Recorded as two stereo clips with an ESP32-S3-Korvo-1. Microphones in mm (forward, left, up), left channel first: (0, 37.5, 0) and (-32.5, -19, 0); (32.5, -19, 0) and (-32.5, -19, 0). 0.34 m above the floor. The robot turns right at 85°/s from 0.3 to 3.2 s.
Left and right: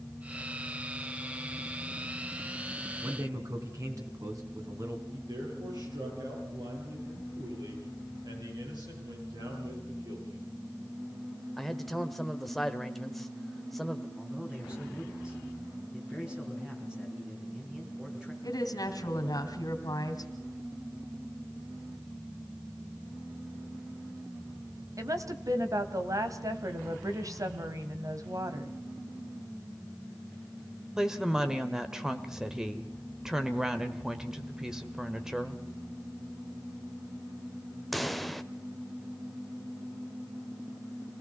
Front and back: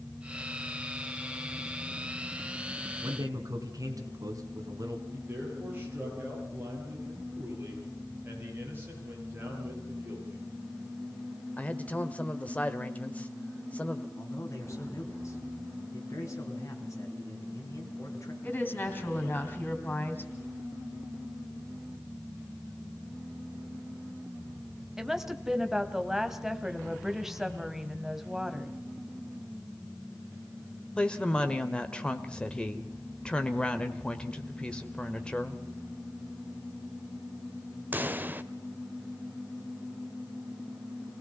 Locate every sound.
3.0 s a man speaking: 170° right, 3.5 m; by 5.0 s 150° right, 3.5 m
5.1 s a man speaking: 120° right, 10 m
11.6 s a man speaking: 20° right, 1.4 m
14.2 s a man speaking: 40° right, 4.5 m
18.4 s a woman speaking: 60° left, 3 m
25.0 s a woman speaking: 95° right, 1.7 m
31.0 s a woman speaking: 45° right, 1.5 m
37.9 s a pop: 150° left, 0.9 m